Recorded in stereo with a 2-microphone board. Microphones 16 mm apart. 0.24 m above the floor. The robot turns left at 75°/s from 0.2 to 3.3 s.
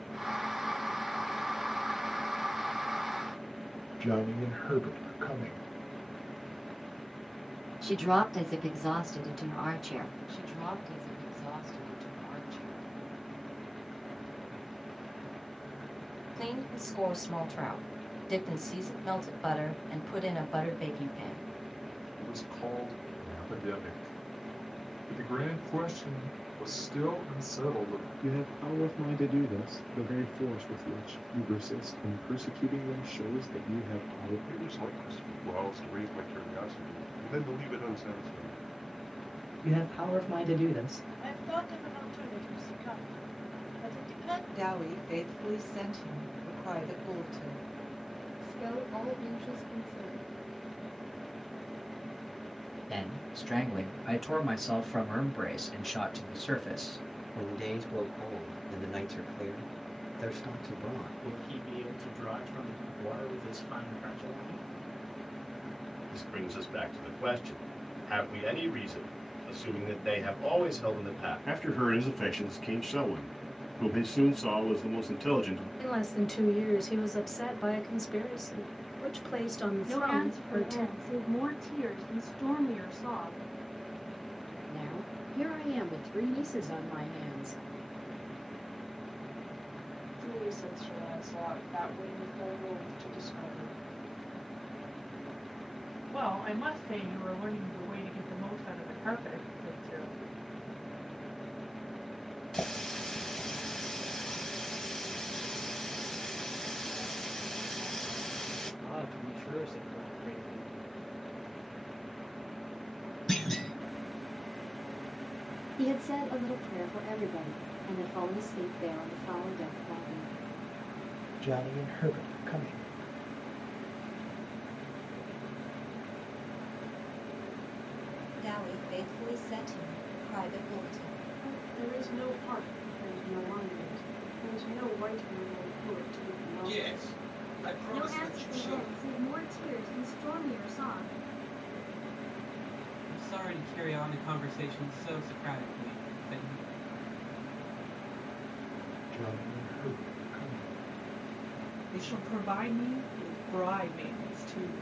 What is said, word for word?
Johnny and Herbert are coming. She dropped as if exhausted into her armchair. She dropped as if exhausted into her armchair. Clean and score small trout. Dip in seasoned melted butter and put in a buttered baking pan. It was called an epidemic. But the grand question was still unsettled. You have power of mind to do this. The very force with which you persist in persecuting them shows that you have power. It was like this rouse to raise my curiosity, and then to leave it unsatisfied. You have power of mind to do this. I've thought of an alternative, Sir, but it depends. Dowie faithfully sent him a private bulletin. Spell all interests concerned. Then, strangling, I tore myself from her embrace and shot to the surface. When the days grow cold and the nights are clear, their stalks are broad. Will he be able to draw from the water with his fine French line? This brings us back to the question. Have we any reason, assuming that they have always held in the past? After her and his affections came Selwyn, whom he soon saw was the most intelligent. In less than two years, he was upset by a conspiracy, which placed on the no throne answer her ten save more tears and stormier sobs. Now, here I am with three nieces on my hands. Truly, said Sir Lancelot, that way with no room to discover. Well, I must say you are learning the way to get the most out of the carpet, said Gerald. Ah, to be sure, said Colonel gravely. He had said a little prayer for everybody, and had fallen asleep there on the flower deck balcony. Johnny and Herbert were coming. Dowie faithfully sent him a private bulletin. There is no heart, there is no monument, there is no white man or poet to be known. Yes, I promise no that you shall. Save more tears and stormier sobs. I'm sorry to carry on a conversation so Socratically, but Johnny and Herbert are coming. They shall provide me with bride maidens to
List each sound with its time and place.
4.0 s a man speaking: 20° left (ahead or behind), 1.4 m
7.8 s a woman speaking: 5° right (ahead or behind), 1.3 m
10.3 s a woman speaking: 5° right (ahead or behind), 1.5 m
16.4 s a woman speaking: 15° left (ahead or behind), 1.0 m
22.2 s a man speaking: 30° right (ahead or behind), 2.5 m
28.2 s a man speaking: 40° right (ahead or behind), 1.9 m
34.5 s a man speaking: 5° left (ahead or behind), 1.0 m
39.6 s a man speaking: 35° right (ahead or behind), 1.6 m
41.2 s a woman speaking: centre (ahead or behind), 1.1 m
44.5 s a woman speaking: 20° right (ahead or behind), 1.6 m
48.4 s a woman speaking: 15° right (ahead or behind), 1.1 m
52.9 s a man speaking: 5° right (ahead or behind), 1.4 m
57.4 s a man speaking: 5° left (ahead or behind), 1.1 m
61.2 s a man speaking: 25° right (ahead or behind), 3 m
66.1 s a man speaking: 25° right (ahead or behind), 3 m
71.5 s a man speaking: 5° left (ahead or behind), 1.6 m
75.8 s a woman speaking: 15° left (ahead or behind), 0.9 m
79.9 s a woman speaking: 5° right (ahead or behind), 1.5 m
84.7 s a woman speaking: 25° right (ahead or behind), 1.9 m
90.2 s a woman speaking: 35° right (ahead or behind), 2 m
96.1 s a woman speaking: 25° right (ahead or behind), 1.4 m
102.5 s a running tap: 40° left (ahead or behind), 0.8 m
108.8 s a man speaking: 15° right (ahead or behind), 1.7 m
113.3 s a clunk: 25° left (ahead or behind), 1.4 m
115.8 s a woman speaking: 25° right (ahead or behind), 2 m
121.4 s a man speaking: 25° left (ahead or behind), 1.0 m
128.4 s a woman speaking: 15° right (ahead or behind), 1.0 m
131.4 s a woman speaking: 20° right (ahead or behind), 2.5 m
136.6 s a man speaking: 25° right (ahead or behind), 3 m
137.9 s a woman speaking: 15° left (ahead or behind), 1.6 m
143.1 s a man speaking: centre (ahead or behind), 1.8 m
149.1 s a man speaking: 20° right (ahead or behind), 1.7 m
151.9 s a woman speaking: 30° right (ahead or behind), 1.7 m